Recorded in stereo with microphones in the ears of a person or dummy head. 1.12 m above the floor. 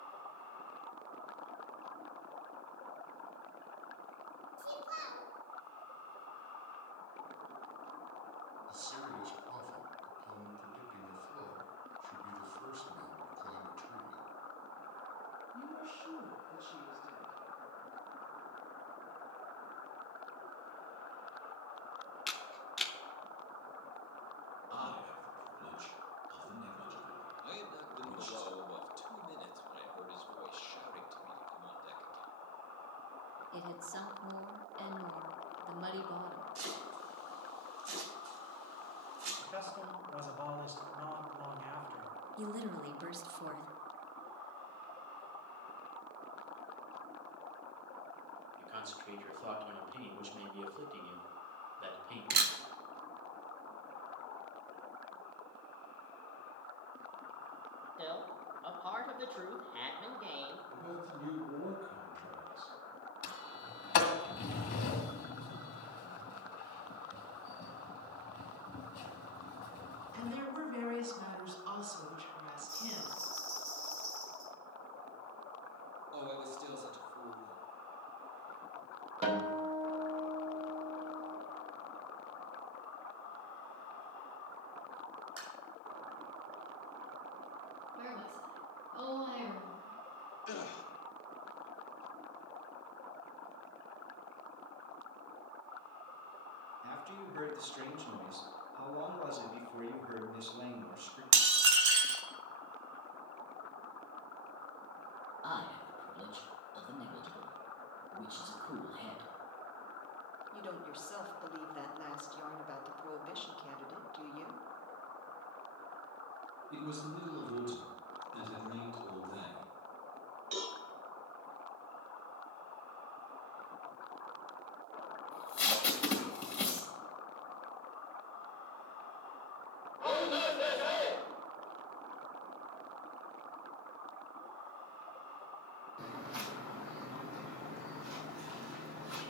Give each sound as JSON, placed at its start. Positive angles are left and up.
{"t": 4.6, "sound": "a child speaking", "side_deg": -85, "distance_m": 2.5}
{"t": 8.7, "sound": "a man speaking", "side_deg": -80, "distance_m": 5.0}
{"t": 15.5, "sound": "a woman speaking", "side_deg": -55, "distance_m": 6.0}
{"t": 22.3, "sound": "a camera shutter", "side_deg": 0, "distance_m": 0.7}
{"t": 24.7, "sound": "a man speaking", "side_deg": -70, "distance_m": 6.0}
{"t": 27.4, "sound": "a man speaking", "side_deg": 45, "distance_m": 2.0}
{"t": 33.5, "sound": "a woman speaking", "side_deg": -60, "distance_m": 1.2}
{"t": 36.5, "sound": "chopping", "side_deg": -75, "distance_m": 3.5}
{"t": 39.4, "sound": "a man speaking", "side_deg": -15, "distance_m": 2.0}
{"t": 42.4, "sound": "a woman speaking", "side_deg": -50, "distance_m": 0.9}
{"t": 48.6, "sound": "a man speaking", "side_deg": -45, "distance_m": 3.0}
{"t": 52.3, "sound": "a camera shutter", "side_deg": -50, "distance_m": 0.7}
{"t": 58.0, "sound": "a man speaking", "side_deg": -10, "distance_m": 1.2}
{"t": 60.7, "sound": "a man speaking", "side_deg": -65, "distance_m": 3.0}
{"t": 63.2, "sound": "a sliding door", "side_deg": 50, "distance_m": 1.7}
{"t": 70.1, "sound": "a woman speaking", "side_deg": -80, "distance_m": 4.5}
{"t": 72.7, "sound": "a bell", "side_deg": -55, "distance_m": 5.0}
{"t": 76.1, "sound": "a man speaking", "side_deg": -60, "distance_m": 2.5}
{"t": 79.2, "sound": "a guitar", "side_deg": -40, "distance_m": 3.0}
{"t": 85.4, "sound": "tapping", "side_deg": -80, "distance_m": 6.0}
{"t": 88.0, "sound": "a woman speaking", "side_deg": -40, "distance_m": 2.0}
{"t": 90.5, "sound": "a gasp", "side_deg": 85, "distance_m": 1.3}
{"t": 96.8, "sound": "a man speaking", "side_deg": -70, "distance_m": 2.5}
{"t": 101.3, "sound": "dishes clattering", "side_deg": -65, "distance_m": 0.7}
{"t": 105.4, "sound": "a man speaking", "side_deg": -10, "distance_m": 1.3}
{"t": 110.5, "sound": "a woman speaking", "side_deg": 5, "distance_m": 1.9}
{"t": 116.7, "sound": "a man speaking", "side_deg": -70, "distance_m": 2.5}
{"t": 120.5, "sound": "a cowbell", "side_deg": -45, "distance_m": 2.5}
{"t": 125.3, "sound": "tape being pulled", "side_deg": 5, "distance_m": 2.5}
{"t": 130.0, "sound": "a shout", "side_deg": 10, "distance_m": 2.0}
{"t": 136.0, "sound": "footsteps", "side_deg": -30, "distance_m": 3.0}